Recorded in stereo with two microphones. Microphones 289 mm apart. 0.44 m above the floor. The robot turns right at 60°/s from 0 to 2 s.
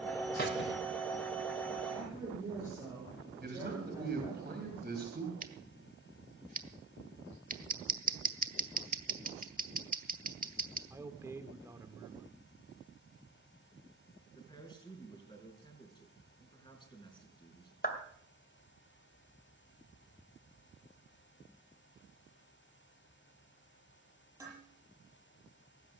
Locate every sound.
0.4 s a squeak: 35° left (ahead or behind), 1.0 m; by 0.8 s 50° left (ahead or behind), 1.0 m
1.9 s a woman speaking: 15° right (ahead or behind), 7.5 m; by 4.4 s 10° right (ahead or behind), 7.5 m
3.4 s a man speaking: 35° right (ahead or behind), 3.5 m
5.4 s scissors: 30° right (ahead or behind), 1.2 m
10.9 s a man speaking: 10° right (ahead or behind), 0.8 m
14.3 s a man speaking: 15° left (ahead or behind), 4.5 m
17.8 s a clap: 35° left (ahead or behind), 2.0 m
24.4 s dishes clattering: 10° right (ahead or behind), 8 m